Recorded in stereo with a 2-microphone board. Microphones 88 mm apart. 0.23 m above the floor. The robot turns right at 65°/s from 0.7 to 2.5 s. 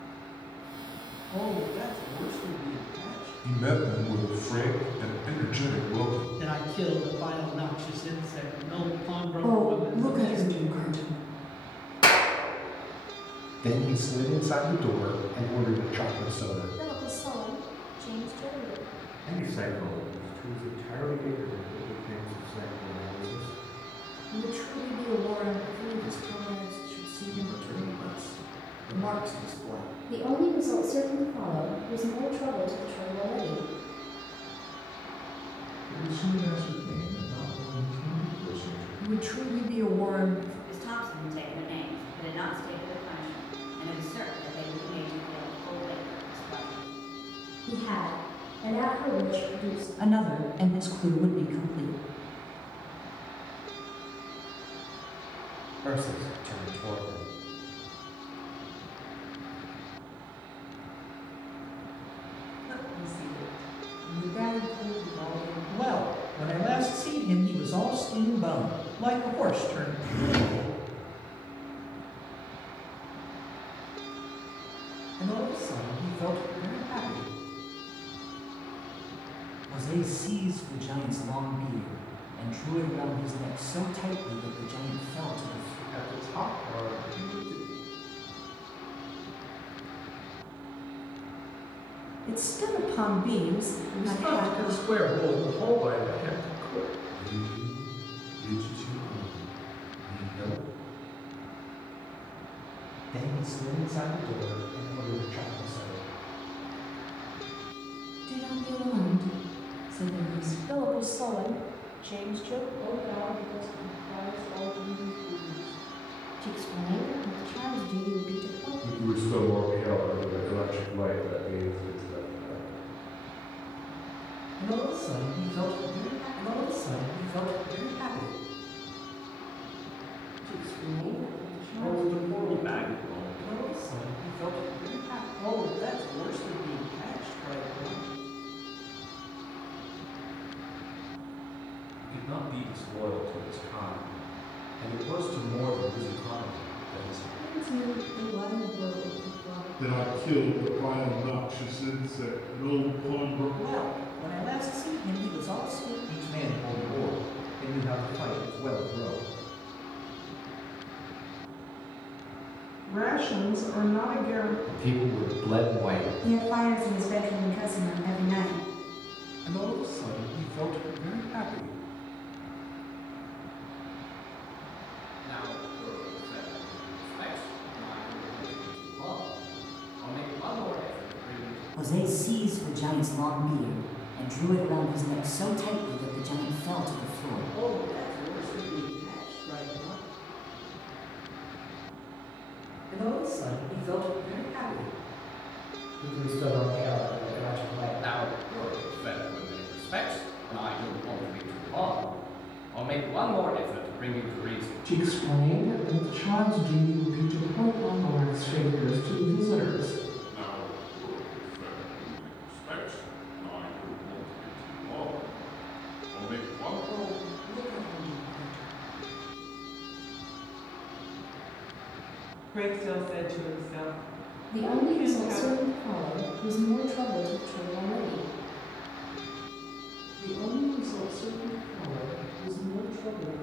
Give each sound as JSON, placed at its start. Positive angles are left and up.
{"t": 1.3, "sound": "a woman speaking", "azimuth_deg": 155, "distance_m": 1.3}
{"t": 3.4, "sound": "a man speaking", "side_deg": 20, "distance_m": 1.3}
{"t": 6.4, "sound": "a man speaking", "side_deg": 10, "distance_m": 1.2}
{"t": 9.4, "sound": "a woman speaking", "side_deg": -35, "distance_m": 1.9}
{"t": 12.0, "sound": "a clap", "side_deg": 65, "distance_m": 2.5}
{"t": 13.6, "sound": "a man speaking", "side_deg": 20, "distance_m": 1.0}
{"t": 16.8, "sound": "a woman speaking", "side_deg": 30, "distance_m": 1.2}
{"t": 19.3, "sound": "a man speaking", "side_deg": 20, "distance_m": 1.7}
{"t": 24.3, "sound": "a man speaking", "side_deg": -15, "distance_m": 2.0}
{"t": 30.1, "sound": "a woman speaking", "side_deg": -20, "distance_m": 1.6}
{"t": 35.9, "sound": "a man speaking", "side_deg": 60, "distance_m": 2.5}
{"t": 39.0, "sound": "a man speaking", "side_deg": -15, "distance_m": 1.1}
{"t": 40.7, "sound": "a woman speaking", "side_deg": 45, "distance_m": 1.9}
{"t": 47.7, "sound": "a woman speaking", "side_deg": 65, "distance_m": 3.0}
{"t": 50.0, "sound": "a woman speaking", "side_deg": -10, "distance_m": 1.0}
{"t": 55.8, "sound": "a man speaking", "side_deg": -20, "distance_m": 1.0}
{"t": 62.7, "sound": "a woman speaking", "side_deg": 25, "distance_m": 1.6}
{"t": 65.7, "sound": "a man speaking", "side_deg": -10, "distance_m": 1.3}
{"t": 70.0, "sound": "a drawer", "side_deg": 30, "distance_m": 0.7}
{"t": 75.2, "sound": "a man speaking", "side_deg": 25, "distance_m": 1.2}
{"t": 79.7, "sound": "a man speaking", "side_deg": -10, "distance_m": 1.1}
{"t": 85.9, "sound": "a man speaking", "side_deg": -5, "distance_m": 1.9}
{"t": 92.2, "sound": "a woman speaking", "side_deg": 20, "distance_m": 1.0}
{"t": 93.9, "sound": "a woman speaking", "side_deg": -5, "distance_m": 2.0}
{"t": 97.2, "sound": "a man speaking", "side_deg": 25, "distance_m": 2.5}
{"t": 103.1, "sound": "a man speaking", "side_deg": 0, "distance_m": 1.5}
{"t": 108.3, "sound": "a woman speaking", "side_deg": 5, "distance_m": 1.3}
{"t": 110.7, "sound": "a woman speaking", "side_deg": -15, "distance_m": 1.0}
{"t": 112.8, "sound": "a woman speaking", "side_deg": -65, "distance_m": 2.5}
{"t": 116.4, "sound": "a woman speaking", "side_deg": 5, "distance_m": 1.2}
{"t": 118.8, "sound": "a man speaking", "side_deg": 45, "distance_m": 1.5}
{"t": 124.6, "sound": "a man speaking", "side_deg": 10, "distance_m": 2.5}
{"t": 126.4, "sound": "a man speaking", "side_deg": -30, "distance_m": 1.5}
{"t": 130.4, "sound": "a woman speaking", "side_deg": -55, "distance_m": 2.5}
{"t": 131.8, "sound": "a man speaking", "side_deg": 15, "distance_m": 1.0}
{"t": 133.4, "sound": "a man speaking", "side_deg": -15, "distance_m": 1.4}
{"t": 135.4, "sound": "a woman speaking", "side_deg": 10, "distance_m": 1.4}
{"t": 142.0, "sound": "a man speaking", "side_deg": -55, "distance_m": 2.0}
{"t": 147.4, "sound": "a woman speaking", "side_deg": 65, "distance_m": 2.5}
{"t": 149.8, "sound": "a man speaking", "side_deg": 55, "distance_m": 1.8}
{"t": 153.6, "sound": "a man speaking", "side_deg": -35, "distance_m": 1.5}
{"t": 156.1, "sound": "a man speaking", "side_deg": 25, "distance_m": 1.0}
{"t": 162.9, "sound": "a woman speaking", "side_deg": 20, "distance_m": 1.2}
{"t": 164.7, "sound": "a man speaking", "side_deg": -25, "distance_m": 1.7}
{"t": 166.2, "sound": "a woman speaking", "side_deg": 25, "distance_m": 2.5}
{"t": 169.4, "sound": "a man speaking", "side_deg": 20, "distance_m": 0.9}
{"t": 175.2, "sound": "a man speaking", "side_deg": 60, "distance_m": 2.5}
{"t": 181.8, "sound": "a man speaking", "side_deg": 40, "distance_m": 1.2}
{"t": 187.5, "sound": "a woman speaking", "side_deg": 15, "distance_m": 2.5}
{"t": 192.9, "sound": "a man speaking", "side_deg": -25, "distance_m": 2.5}
{"t": 196.0, "sound": "a man speaking", "side_deg": -55, "distance_m": 2.5}
{"t": 198.0, "sound": "a man speaking", "side_deg": 15, "distance_m": 1.4}
{"t": 204.8, "sound": "a woman speaking", "side_deg": 45, "distance_m": 2.0}
{"t": 210.3, "sound": "a man speaking", "side_deg": 20, "distance_m": 1.6}
{"t": 216.9, "sound": "a woman speaking", "side_deg": 10, "distance_m": 1.2}
{"t": 222.5, "sound": "a woman speaking", "side_deg": 15, "distance_m": 1.4}
{"t": 224.5, "sound": "a woman speaking", "side_deg": 40, "distance_m": 1.5}
{"t": 230.2, "sound": "a woman speaking", "side_deg": 55, "distance_m": 2.5}